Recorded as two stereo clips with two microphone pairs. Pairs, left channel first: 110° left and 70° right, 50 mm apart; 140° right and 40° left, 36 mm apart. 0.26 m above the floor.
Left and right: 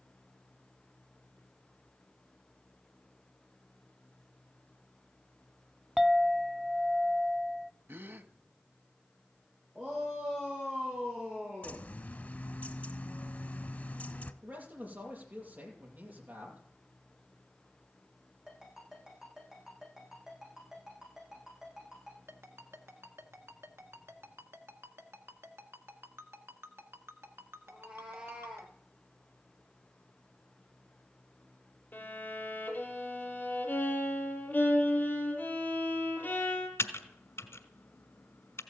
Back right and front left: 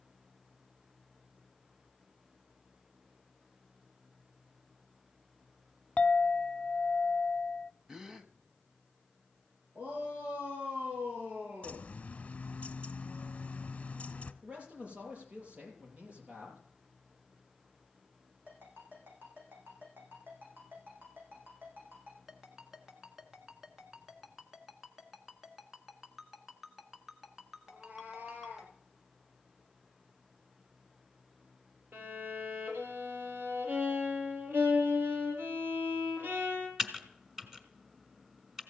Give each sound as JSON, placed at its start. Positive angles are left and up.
{"t": 6.0, "sound": "a clink", "azimuth_deg": -150, "distance_m": 0.5}
{"t": 7.9, "sound": "a gasp", "azimuth_deg": -40, "distance_m": 0.9}
{"t": 9.8, "sound": "a shout", "azimuth_deg": 5, "distance_m": 5.5}
{"t": 11.6, "sound": "a bird", "azimuth_deg": 165, "distance_m": 0.7}
{"t": 14.4, "sound": "a man speaking", "azimuth_deg": -20, "distance_m": 5.5}
{"t": 18.5, "sound": "a ringtone", "azimuth_deg": 10, "distance_m": 7.5}
{"t": 22.3, "sound": "a ringtone", "azimuth_deg": -45, "distance_m": 1.6}
{"t": 27.7, "sound": "a cat meowing", "azimuth_deg": -5, "distance_m": 4.0}
{"t": 31.9, "sound": "a violin", "azimuth_deg": 55, "distance_m": 4.0}
{"t": 36.8, "sound": "typing on a keyboard", "azimuth_deg": 115, "distance_m": 1.7}